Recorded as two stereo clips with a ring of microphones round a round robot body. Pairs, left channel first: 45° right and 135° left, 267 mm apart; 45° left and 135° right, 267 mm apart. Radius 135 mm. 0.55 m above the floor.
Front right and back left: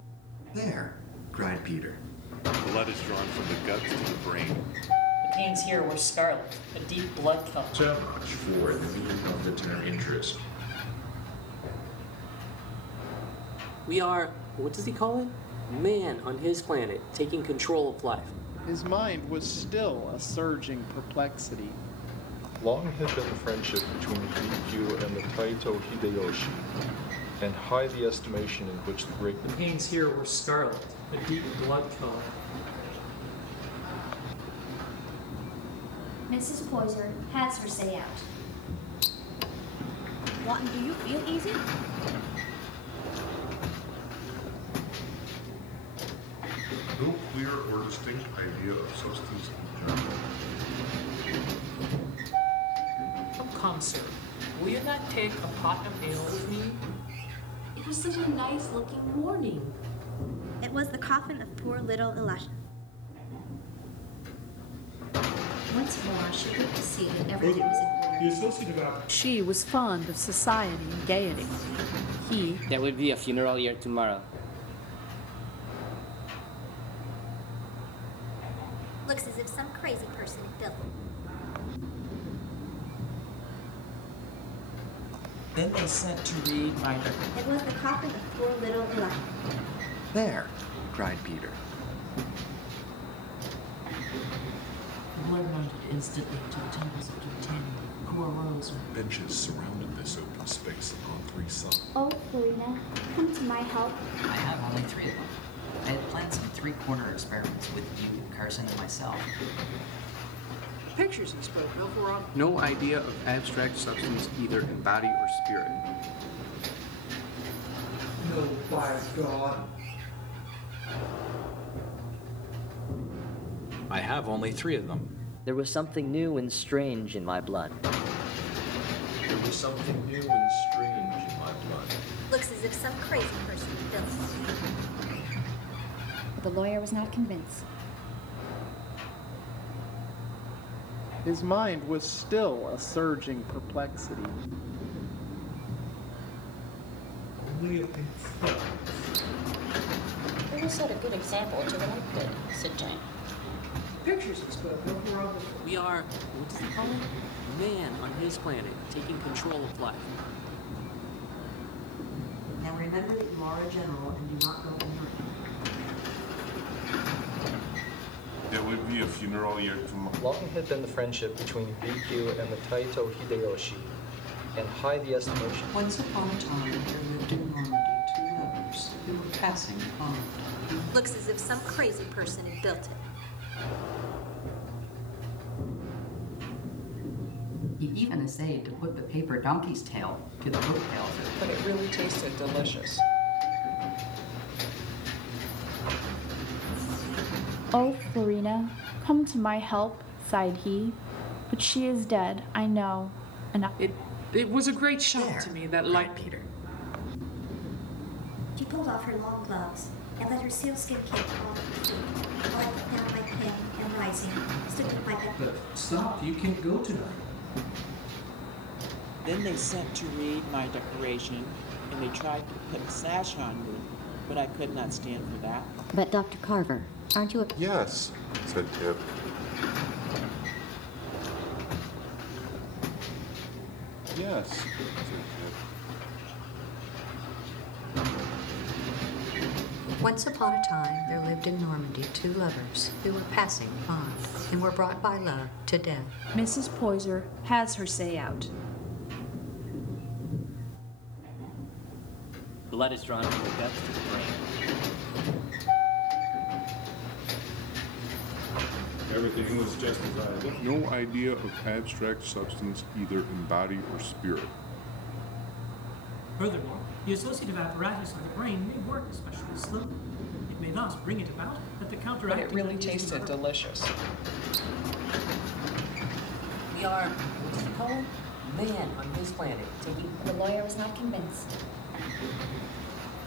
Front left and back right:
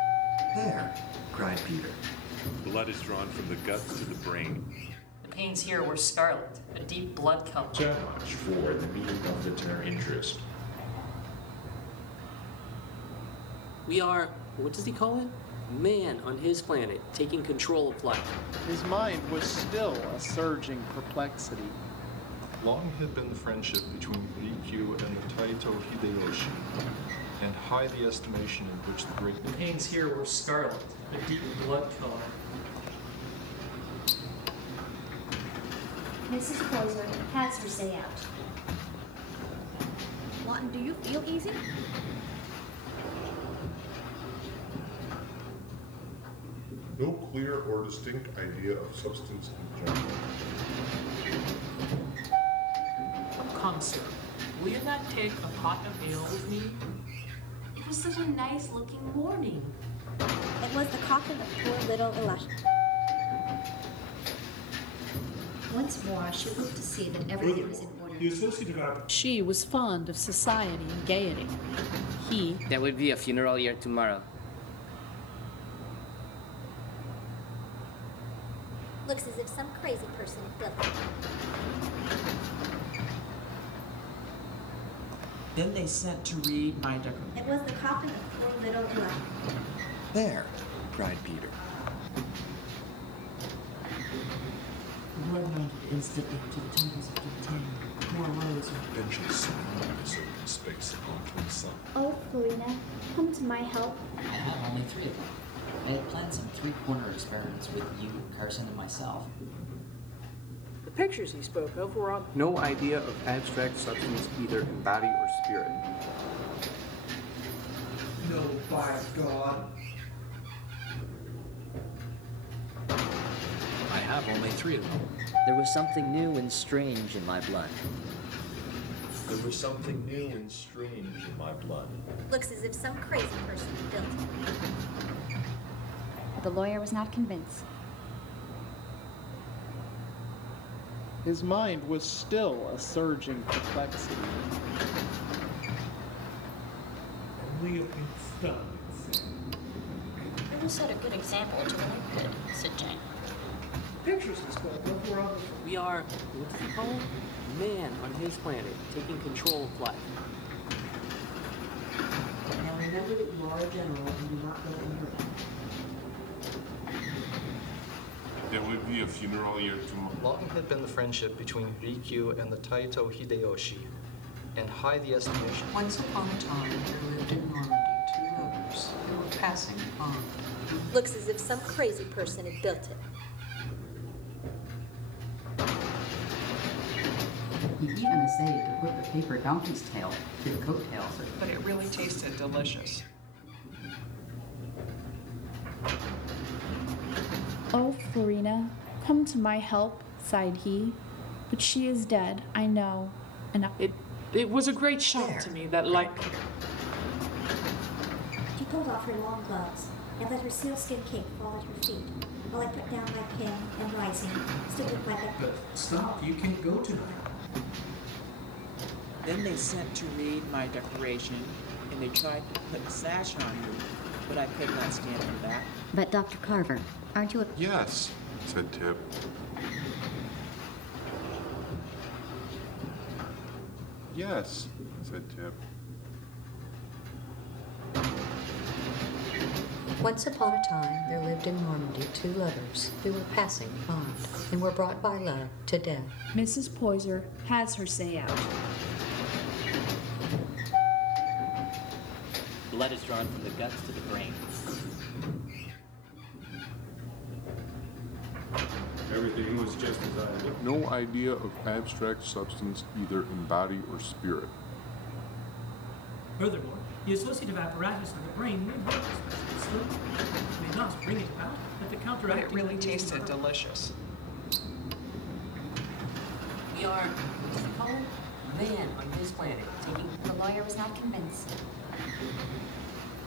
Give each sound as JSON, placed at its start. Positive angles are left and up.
{"t": 0.5, "sound": "a man speaking", "azimuth_deg": -105, "distance_m": 5.5}
{"t": 2.6, "sound": "a man speaking", "azimuth_deg": 0, "distance_m": 0.8}
{"t": 5.2, "sound": "a man speaking", "azimuth_deg": 20, "distance_m": 3.5}
{"t": 7.7, "sound": "a man speaking", "azimuth_deg": -20, "distance_m": 7.0}
{"t": 13.9, "sound": "a man speaking", "azimuth_deg": 60, "distance_m": 1.4}
{"t": 18.7, "sound": "a woman speaking", "azimuth_deg": -45, "distance_m": 0.9}
{"t": 22.6, "sound": "a man speaking", "azimuth_deg": -130, "distance_m": 1.9}
{"t": 29.4, "sound": "a man speaking", "azimuth_deg": -120, "distance_m": 8.5}
{"t": 36.3, "sound": "a woman speaking", "azimuth_deg": -45, "distance_m": 4.5}
{"t": 40.4, "sound": "a woman speaking", "azimuth_deg": -100, "distance_m": 1.1}
{"t": 47.0, "sound": "a man speaking", "azimuth_deg": -75, "distance_m": 6.5}
{"t": 53.4, "sound": "a woman speaking", "azimuth_deg": -95, "distance_m": 2.5}
{"t": 57.8, "sound": "a woman speaking", "azimuth_deg": -150, "distance_m": 5.0}
{"t": 60.6, "sound": "a woman speaking", "azimuth_deg": 110, "distance_m": 1.0}
{"t": 65.7, "sound": "a woman speaking", "azimuth_deg": -90, "distance_m": 6.5}
{"t": 67.4, "sound": "a man speaking", "azimuth_deg": -10, "distance_m": 9.5}
{"t": 69.1, "sound": "a woman speaking", "azimuth_deg": 25, "distance_m": 0.7}
{"t": 72.7, "sound": "a man speaking", "azimuth_deg": 80, "distance_m": 0.7}
{"t": 79.1, "sound": "a woman speaking", "azimuth_deg": -25, "distance_m": 2.0}
{"t": 85.6, "sound": "a woman speaking", "azimuth_deg": -95, "distance_m": 3.0}
{"t": 87.3, "sound": "a woman speaking", "azimuth_deg": -120, "distance_m": 7.5}
{"t": 90.1, "sound": "a man speaking", "azimuth_deg": 30, "distance_m": 1.1}
{"t": 95.2, "sound": "a woman speaking", "azimuth_deg": -55, "distance_m": 4.5}
{"t": 98.9, "sound": "a man speaking", "azimuth_deg": -5, "distance_m": 2.5}
{"t": 102.0, "sound": "a woman speaking", "azimuth_deg": -175, "distance_m": 1.8}
{"t": 104.3, "sound": "a man speaking", "azimuth_deg": -60, "distance_m": 4.0}
{"t": 110.9, "sound": "a woman speaking", "azimuth_deg": 130, "distance_m": 1.1}
{"t": 112.3, "sound": "a man speaking", "azimuth_deg": -55, "distance_m": 1.4}
{"t": 118.2, "sound": "a woman speaking", "azimuth_deg": 5, "distance_m": 10.0}
{"t": 123.9, "sound": "a man speaking", "azimuth_deg": -135, "distance_m": 1.5}
{"t": 125.5, "sound": "a man speaking", "azimuth_deg": -140, "distance_m": 0.7}
{"t": 129.3, "sound": "a man speaking", "azimuth_deg": -15, "distance_m": 3.0}
{"t": 132.3, "sound": "a woman speaking", "azimuth_deg": -90, "distance_m": 2.0}
{"t": 136.4, "sound": "a woman speaking", "azimuth_deg": 140, "distance_m": 1.1}
{"t": 141.2, "sound": "a woman speaking", "azimuth_deg": 25, "distance_m": 0.7}
{"t": 147.4, "sound": "a man speaking", "azimuth_deg": -5, "distance_m": 9.5}
{"t": 150.5, "sound": "a woman speaking", "azimuth_deg": 60, "distance_m": 1.8}
{"t": 153.9, "sound": "a woman speaking", "azimuth_deg": -10, "distance_m": 9.5}
{"t": 155.6, "sound": "a man speaking", "azimuth_deg": -35, "distance_m": 0.9}
{"t": 162.6, "sound": "a woman speaking", "azimuth_deg": -80, "distance_m": 4.5}
{"t": 168.5, "sound": "a man speaking", "azimuth_deg": -145, "distance_m": 3.5}
{"t": 170.2, "sound": "a man speaking", "azimuth_deg": 50, "distance_m": 2.0}
{"t": 175.7, "sound": "a woman speaking", "azimuth_deg": 20, "distance_m": 4.0}
{"t": 180.9, "sound": "a woman speaking", "azimuth_deg": 160, "distance_m": 1.4}
{"t": 187.8, "sound": "a man speaking", "azimuth_deg": -35, "distance_m": 5.0}
{"t": 191.4, "sound": "a woman speaking", "azimuth_deg": -150, "distance_m": 2.5}
{"t": 197.7, "sound": "a woman speaking", "azimuth_deg": 55, "distance_m": 0.9}
{"t": 203.8, "sound": "a woman speaking", "azimuth_deg": 170, "distance_m": 1.5}
{"t": 205.2, "sound": "a man speaking", "azimuth_deg": -80, "distance_m": 2.5}
{"t": 208.6, "sound": "a woman speaking", "azimuth_deg": -25, "distance_m": 7.0}
{"t": 215.4, "sound": "a man speaking", "azimuth_deg": 30, "distance_m": 8.5}
{"t": 219.3, "sound": "a woman speaking", "azimuth_deg": -170, "distance_m": 1.1}
{"t": 225.9, "sound": "a woman speaking", "azimuth_deg": 20, "distance_m": 0.7}
{"t": 227.6, "sound": "a man speaking", "azimuth_deg": -145, "distance_m": 1.2}
{"t": 234.1, "sound": "a man speaking", "azimuth_deg": 125, "distance_m": 1.1}
{"t": 240.0, "sound": "a woman speaking", "azimuth_deg": -25, "distance_m": 1.8}
{"t": 246.3, "sound": "a woman speaking", "azimuth_deg": 40, "distance_m": 1.0}
{"t": 252.7, "sound": "a man speaking", "azimuth_deg": 0, "distance_m": 1.1}
{"t": 259.1, "sound": "a man speaking", "azimuth_deg": -115, "distance_m": 7.0}
{"t": 260.6, "sound": "a man speaking", "azimuth_deg": 105, "distance_m": 0.7}
{"t": 266.4, "sound": "a man speaking", "azimuth_deg": -5, "distance_m": 4.5}
{"t": 272.3, "sound": "a woman speaking", "azimuth_deg": 25, "distance_m": 2.0}
{"t": 276.7, "sound": "a man speaking", "azimuth_deg": -145, "distance_m": 4.0}
{"t": 280.2, "sound": "a woman speaking", "azimuth_deg": -155, "distance_m": 3.5}